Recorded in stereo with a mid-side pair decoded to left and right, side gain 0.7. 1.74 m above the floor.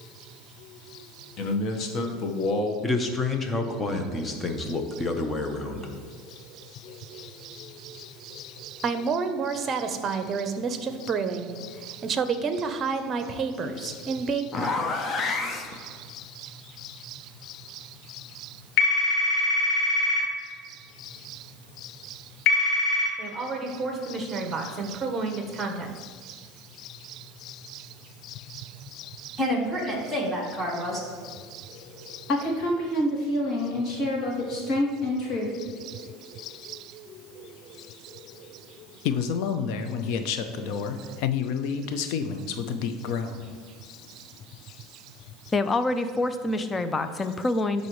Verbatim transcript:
In an instant, the wall... It is strange how quiet these things look the other way around. I am more and more satisfied there is mischief brewing, and shall begin to hide my papers in big... They have already forced the missionary box and purloined its contents. An impertinent thing that card was. I could comprehend the feeling and share both its strength and truth. He was alone there when he had shut the door, and he relieved his feelings with a deep groan. They have already forced the missionary box and purloined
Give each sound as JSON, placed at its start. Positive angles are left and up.
{"t": 1.4, "sound": "a man speaking", "azimuth_deg": 50, "distance_m": 1.3}
{"t": 2.8, "sound": "a man speaking", "azimuth_deg": 25, "distance_m": 1.1}
{"t": 8.8, "sound": "a woman speaking", "azimuth_deg": -30, "distance_m": 0.9}
{"t": 14.5, "sound": "a zipper", "azimuth_deg": 35, "distance_m": 0.8}
{"t": 18.8, "sound": "a phone ringing", "azimuth_deg": 65, "distance_m": 2.5}
{"t": 23.2, "sound": "a woman speaking", "azimuth_deg": -15, "distance_m": 1.3}
{"t": 29.4, "sound": "a woman speaking", "azimuth_deg": 10, "distance_m": 3.0}
{"t": 32.3, "sound": "a woman speaking", "azimuth_deg": 55, "distance_m": 2.5}
{"t": 39.0, "sound": "a man speaking", "azimuth_deg": 65, "distance_m": 0.7}
{"t": 45.5, "sound": "a woman speaking", "azimuth_deg": 20, "distance_m": 0.5}